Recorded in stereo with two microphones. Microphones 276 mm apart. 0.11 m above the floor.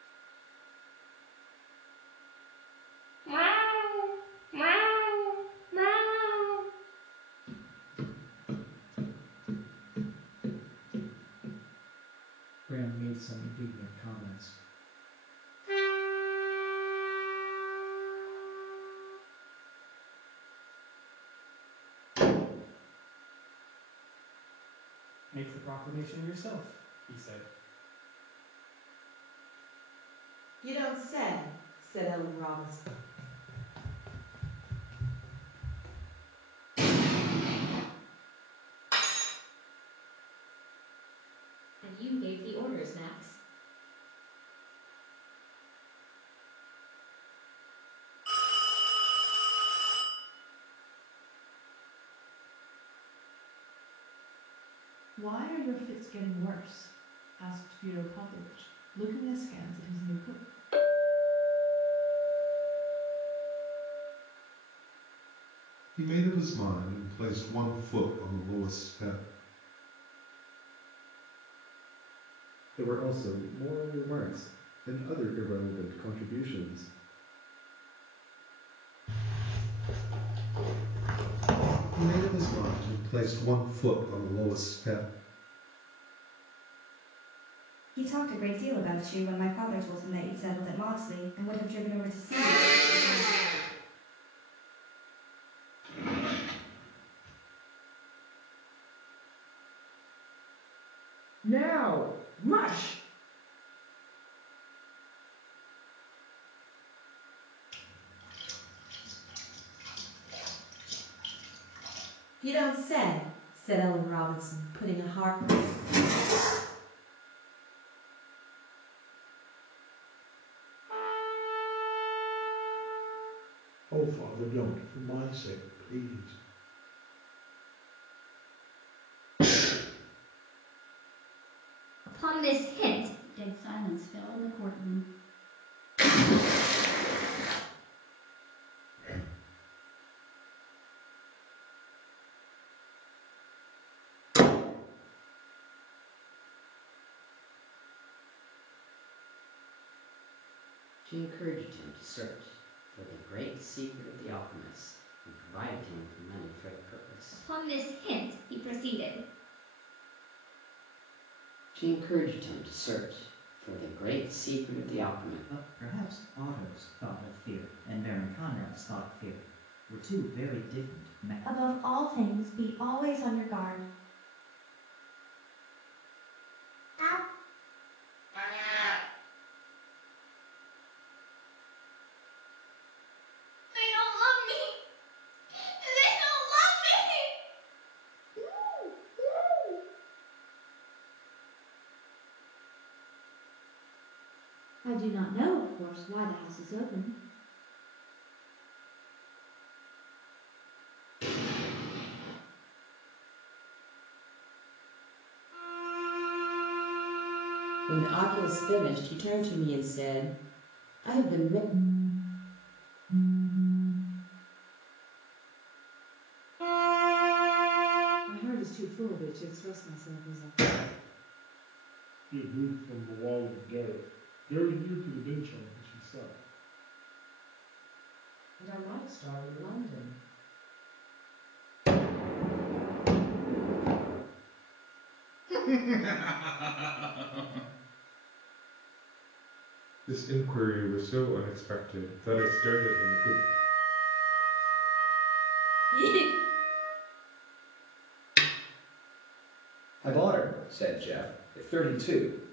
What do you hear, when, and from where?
3.3 s a cat meowing: 20° left (ahead or behind), 1.5 m; by 6.6 s 55° right (ahead or behind), 1.0 m
7.5 s footsteps: 45° right (ahead or behind), 1.7 m; by 11.6 s 30° left (ahead or behind), 1.9 m
12.7 s a man speaking: 30° left (ahead or behind), 1.8 m
15.7 s a trumpet: 40° left (ahead or behind), 0.6 m
22.2 s a door slam: 45° right (ahead or behind), 1.6 m
25.3 s a man speaking: 25° right (ahead or behind), 1.7 m
30.6 s a woman speaking: 15° right (ahead or behind), 1.5 m
32.9 s running footsteps: 45° right (ahead or behind), 1.1 m; by 36.1 s 55° left (ahead or behind), 1.3 m
36.8 s an explosion: 30° right (ahead or behind), 2 m
38.9 s cutlery clinking: 10° left (ahead or behind), 2 m
41.8 s a woman speaking: 30° left (ahead or behind), 2 m
48.3 s a phone ringing: 30° left (ahead or behind), 1.7 m
55.2 s a woman speaking: centre (ahead or behind), 2.5 m
60.7 s a clink: 60° right (ahead or behind), 1.5 m
66.0 s a man speaking: 35° right (ahead or behind), 1.7 m
72.8 s a man speaking: 5° right (ahead or behind), 1.3 m
79.1 s a zipper: 50° right (ahead or behind), 1.1 m
82.0 s a man speaking: 40° left (ahead or behind), 1.5 m
88.0 s a woman speaking: 40° right (ahead or behind), 2 m
92.3 s a blender: 25° right (ahead or behind), 1.1 m
95.8 s a drawer: 35° left (ahead or behind), 1.9 m
101.4 s a woman speaking: 5° left (ahead or behind), 1.1 m
107.7 s a splash: 25° left (ahead or behind), 1.1 m
112.4 s a woman speaking: 45° left (ahead or behind), 1.8 m
115.4 s crushing: 15° right (ahead or behind), 1.7 m
120.9 s a trumpet: 25° right (ahead or behind), 1.2 m
123.9 s a man speaking: 45° right (ahead or behind), 1.5 m
129.4 s breathing: 15° right (ahead or behind), 1.2 m
132.1 s a woman speaking: 10° right (ahead or behind), 1.3 m
133.4 s a woman speaking: centre (ahead or behind), 1.5 m
136.0 s a splash: 40° left (ahead or behind), 0.6 m
139.0 s breathing: 10° left (ahead or behind), 0.6 m
144.3 s a door slam: 15° right (ahead or behind), 0.8 m
151.1 s a man speaking: centre (ahead or behind), 1.2 m
157.3 s a woman speaking: 20° right (ahead or behind), 1.3 m
161.8 s a man speaking: 20° left (ahead or behind), 2 m
165.5 s a man speaking: centre (ahead or behind), 1.4 m
171.4 s a woman speaking: 10° right (ahead or behind), 2 m
177.0 s a child speaking: 25° left (ahead or behind), 0.9 m
178.3 s a cat meowing: 40° right (ahead or behind), 1.3 m
183.8 s crying: 55° left (ahead or behind), 1.6 m
188.4 s a bird: 35° left (ahead or behind), 0.8 m
194.8 s a woman speaking: 25° right (ahead or behind), 1.9 m
201.2 s an explosion: 65° left (ahead or behind), 0.8 m
205.5 s a violin: 75° left (ahead or behind), 1.5 m
207.9 s a woman speaking: 25° left (ahead or behind), 1.1 m
211.7 s a phone buzzing: 75° right (ahead or behind), 1.8 m
216.6 s a violin: 10° right (ahead or behind), 1.6 m
218.3 s a woman speaking: centre (ahead or behind), 2.0 m
220.6 s a gunshot: 15° left (ahead or behind), 1.4 m
222.3 s a man speaking: 20° right (ahead or behind), 1.7 m
228.6 s a woman speaking: 15° right (ahead or behind), 1.8 m
231.9 s a gunshot: 40° right (ahead or behind), 1.3 m
235.5 s laughter: centre (ahead or behind), 1.1 m
240.1 s a man speaking: 5° right (ahead or behind), 1.5 m
242.4 s a flute: 15° right (ahead or behind), 0.7 m
245.9 s a giggle: 45° left (ahead or behind), 0.8 m
248.4 s a snare drum: 35° left (ahead or behind), 0.8 m
250.0 s a man speaking: 25° left (ahead or behind), 1.7 m